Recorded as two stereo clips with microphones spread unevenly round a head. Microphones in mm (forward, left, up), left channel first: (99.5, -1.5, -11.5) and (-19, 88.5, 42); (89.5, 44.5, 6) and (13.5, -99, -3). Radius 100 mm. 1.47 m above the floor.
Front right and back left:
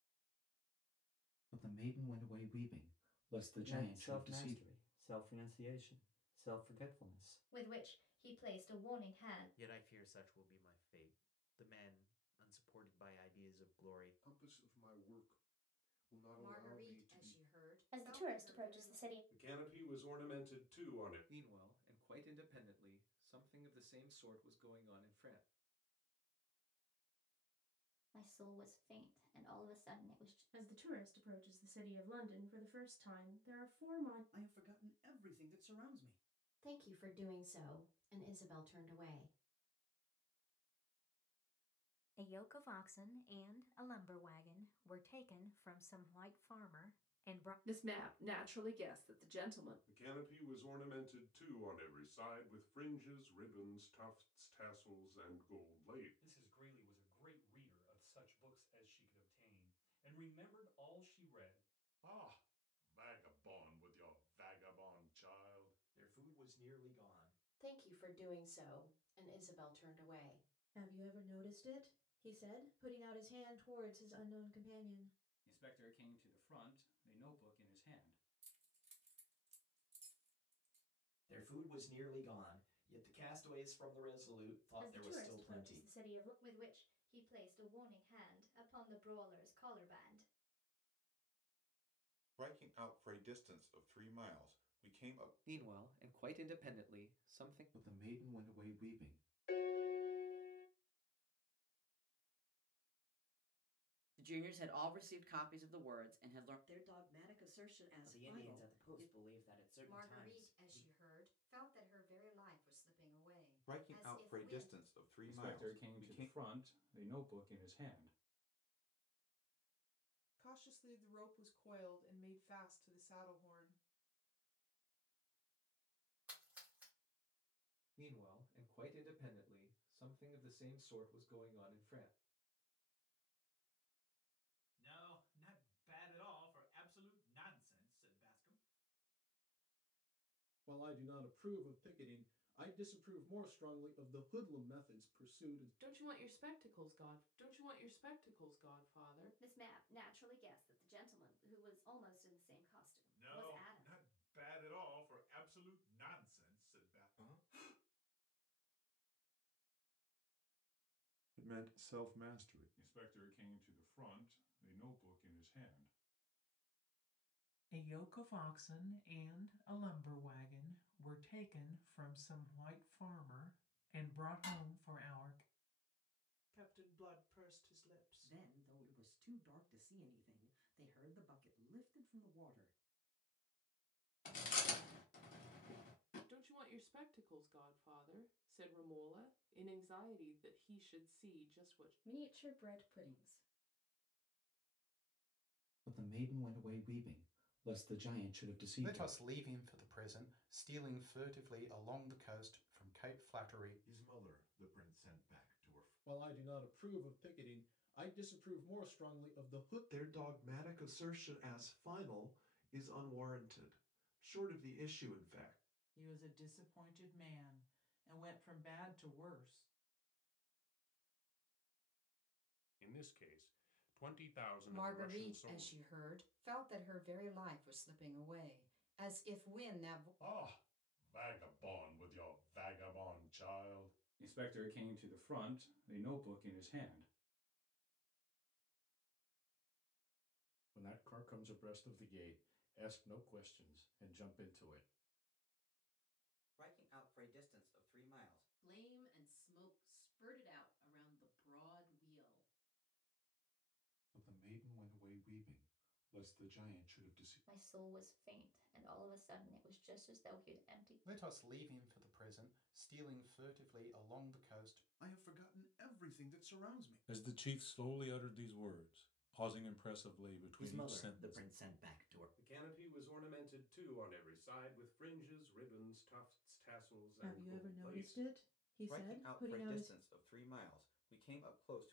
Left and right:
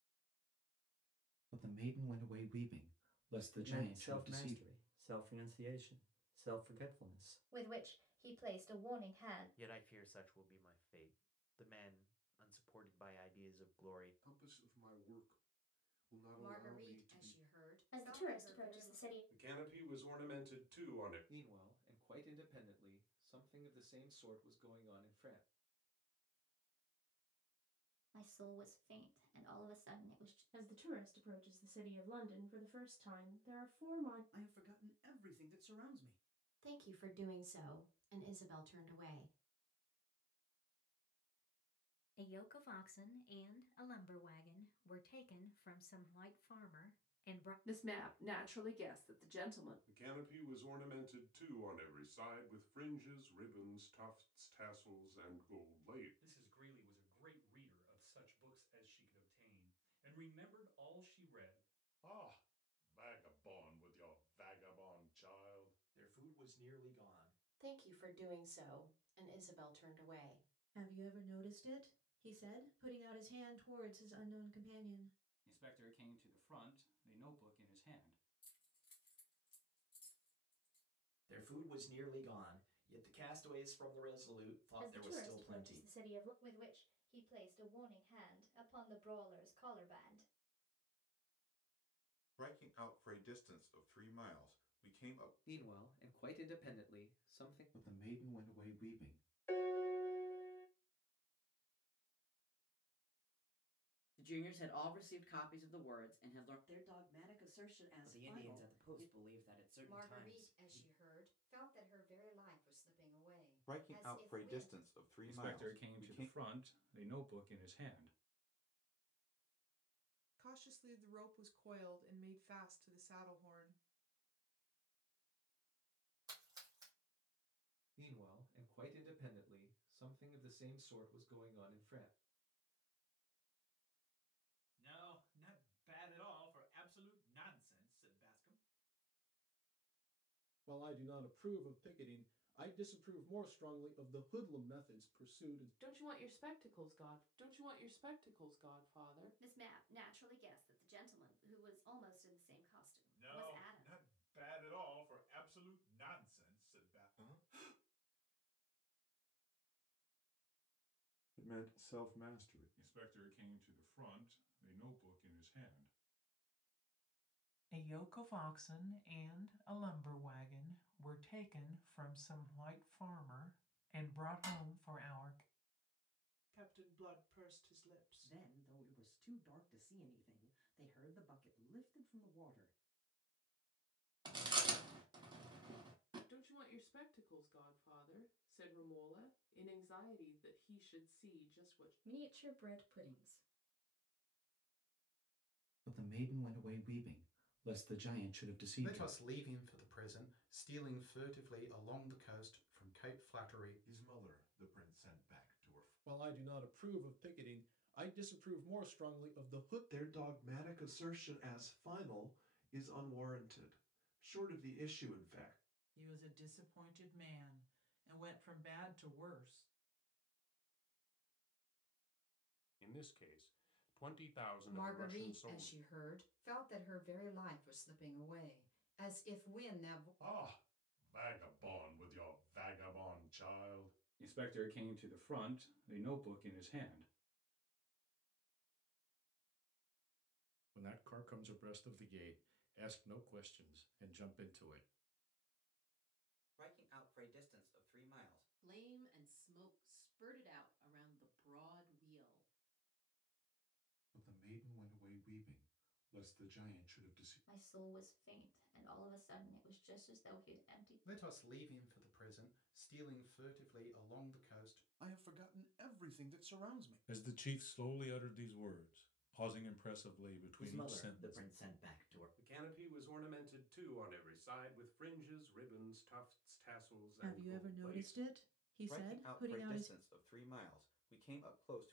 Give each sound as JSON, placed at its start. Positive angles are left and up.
{"t": 1.5, "sound": "a man speaking", "azimuth_deg": -70, "distance_m": 0.7}
{"t": 3.6, "sound": "a man speaking", "azimuth_deg": -100, "distance_m": 1.1}
{"t": 7.5, "sound": "a woman speaking", "azimuth_deg": -45, "distance_m": 1.3}
{"t": 9.6, "sound": "a man speaking", "azimuth_deg": -20, "distance_m": 0.7}
{"t": 14.2, "sound": "a man speaking", "azimuth_deg": -90, "distance_m": 1.5}
{"t": 16.4, "sound": "a woman speaking", "azimuth_deg": -135, "distance_m": 1.1}
{"t": 17.9, "sound": "a woman speaking", "azimuth_deg": 85, "distance_m": 0.9}
{"t": 19.3, "sound": "a man speaking", "azimuth_deg": -95, "distance_m": 1.5}
{"t": 21.3, "sound": "a man speaking", "azimuth_deg": 175, "distance_m": 0.6}
{"t": 28.1, "sound": "a woman speaking", "azimuth_deg": -130, "distance_m": 1.0}
{"t": 30.5, "sound": "a woman speaking", "azimuth_deg": 180, "distance_m": 0.6}
{"t": 34.3, "sound": "a man speaking", "azimuth_deg": -165, "distance_m": 0.9}
{"t": 36.6, "sound": "a woman speaking", "azimuth_deg": -135, "distance_m": 1.1}
{"t": 42.2, "sound": "a woman speaking", "azimuth_deg": 45, "distance_m": 0.6}
{"t": 47.6, "sound": "a woman speaking", "azimuth_deg": 160, "distance_m": 1.1}
{"t": 49.9, "sound": "a man speaking", "azimuth_deg": -95, "distance_m": 1.5}
{"t": 56.2, "sound": "a man speaking", "azimuth_deg": -105, "distance_m": 1.6}
{"t": 62.0, "sound": "a man speaking", "azimuth_deg": 150, "distance_m": 0.8}
{"t": 66.0, "sound": "a man speaking", "azimuth_deg": -110, "distance_m": 1.6}
{"t": 67.6, "sound": "a woman speaking", "azimuth_deg": -105, "distance_m": 1.5}
{"t": 70.8, "sound": "a woman speaking", "azimuth_deg": -140, "distance_m": 1.2}
{"t": 75.5, "sound": "a man speaking", "azimuth_deg": -40, "distance_m": 1.5}
{"t": 78.4, "sound": "keys jangling", "azimuth_deg": 125, "distance_m": 0.8}
{"t": 81.3, "sound": "a man speaking", "azimuth_deg": -100, "distance_m": 1.7}
{"t": 84.8, "sound": "a woman speaking", "azimuth_deg": -95, "distance_m": 1.1}
{"t": 86.4, "sound": "a woman speaking", "azimuth_deg": 175, "distance_m": 1.3}
{"t": 92.4, "sound": "a man speaking", "azimuth_deg": 90, "distance_m": 0.9}
{"t": 95.5, "sound": "a man speaking", "azimuth_deg": 100, "distance_m": 0.5}
{"t": 97.7, "sound": "a man speaking", "azimuth_deg": 145, "distance_m": 0.9}
{"t": 99.5, "sound": "a piano", "azimuth_deg": -15, "distance_m": 0.6}
{"t": 104.2, "sound": "a woman speaking", "azimuth_deg": 115, "distance_m": 0.6}
{"t": 106.7, "sound": "a man speaking", "azimuth_deg": 165, "distance_m": 1.2}
{"t": 108.0, "sound": "a man speaking", "azimuth_deg": -85, "distance_m": 1.1}
{"t": 109.8, "sound": "a woman speaking", "azimuth_deg": 175, "distance_m": 1.2}
{"t": 113.7, "sound": "a man speaking", "azimuth_deg": -10, "distance_m": 0.5}
{"t": 115.3, "sound": "a man speaking", "azimuth_deg": -150, "distance_m": 0.6}
{"t": 120.4, "sound": "a woman speaking", "azimuth_deg": -90, "distance_m": 0.6}
{"t": 126.3, "sound": "a splash", "azimuth_deg": -175, "distance_m": 0.8}
{"t": 128.0, "sound": "a man speaking", "azimuth_deg": -125, "distance_m": 0.7}
{"t": 134.8, "sound": "a man speaking", "azimuth_deg": -110, "distance_m": 1.7}
{"t": 140.7, "sound": "a man speaking", "azimuth_deg": -165, "distance_m": 0.6}
{"t": 145.8, "sound": "a woman speaking", "azimuth_deg": 150, "distance_m": 0.7}
{"t": 147.4, "sound": "a woman speaking", "azimuth_deg": -55, "distance_m": 1.0}
{"t": 149.4, "sound": "a woman speaking", "azimuth_deg": -115, "distance_m": 1.1}
{"t": 153.2, "sound": "a man speaking", "azimuth_deg": 180, "distance_m": 1.3}
{"t": 157.2, "sound": "breathing", "azimuth_deg": -90, "distance_m": 1.8}
{"t": 161.4, "sound": "a man speaking", "azimuth_deg": 140, "distance_m": 0.5}
{"t": 162.8, "sound": "a man speaking", "azimuth_deg": -125, "distance_m": 1.4}
{"t": 167.7, "sound": "a woman speaking", "azimuth_deg": -20, "distance_m": 1.0}
{"t": 174.4, "sound": "dishes clattering", "azimuth_deg": -45, "distance_m": 1.4}
{"t": 176.5, "sound": "a woman speaking", "azimuth_deg": -110, "distance_m": 1.6}
{"t": 178.2, "sound": "a man speaking", "azimuth_deg": 150, "distance_m": 1.0}
{"t": 184.2, "sound": "chewing", "azimuth_deg": -55, "distance_m": 0.9}
{"t": 186.3, "sound": "a woman speaking", "azimuth_deg": 85, "distance_m": 0.6}
{"t": 192.1, "sound": "a woman speaking", "azimuth_deg": -120, "distance_m": 0.9}
{"t": 195.9, "sound": "a man speaking", "azimuth_deg": -155, "distance_m": 0.8}
{"t": 198.8, "sound": "a man speaking", "azimuth_deg": 80, "distance_m": 0.9}
{"t": 203.8, "sound": "a man speaking", "azimuth_deg": -100, "distance_m": 1.6}
{"t": 206.1, "sound": "a man speaking", "azimuth_deg": -95, "distance_m": 0.6}
{"t": 209.9, "sound": "a man speaking", "azimuth_deg": -170, "distance_m": 1.1}
{"t": 216.0, "sound": "a woman speaking", "azimuth_deg": -120, "distance_m": 1.0}
{"t": 222.8, "sound": "a man speaking", "azimuth_deg": 0, "distance_m": 0.7}
{"t": 224.7, "sound": "a woman speaking", "azimuth_deg": 110, "distance_m": 0.8}
{"t": 230.2, "sound": "a man speaking", "azimuth_deg": -100, "distance_m": 1.6}
{"t": 234.2, "sound": "a man speaking", "azimuth_deg": -170, "distance_m": 0.6}
{"t": 240.8, "sound": "a man speaking", "azimuth_deg": -110, "distance_m": 0.7}
{"t": 246.6, "sound": "a man speaking", "azimuth_deg": -100, "distance_m": 1.5}
{"t": 248.6, "sound": "a woman speaking", "azimuth_deg": -85, "distance_m": 1.5}
{"t": 254.1, "sound": "a man speaking", "azimuth_deg": -155, "distance_m": 1.3}
{"t": 257.5, "sound": "a woman speaking", "azimuth_deg": 80, "distance_m": 0.8}
{"t": 261.1, "sound": "a man speaking", "azimuth_deg": 85, "distance_m": 0.9}
{"t": 265.0, "sound": "a man speaking", "azimuth_deg": -60, "distance_m": 0.7}
{"t": 267.1, "sound": "a man speaking", "azimuth_deg": 25, "distance_m": 0.6}
{"t": 270.6, "sound": "a man speaking", "azimuth_deg": 120, "distance_m": 0.7}
{"t": 272.4, "sound": "a man speaking", "azimuth_deg": -90, "distance_m": 1.2}
{"t": 277.2, "sound": "a woman speaking", "azimuth_deg": -120, "distance_m": 0.6}
{"t": 278.9, "sound": "a man speaking", "azimuth_deg": -5, "distance_m": 0.6}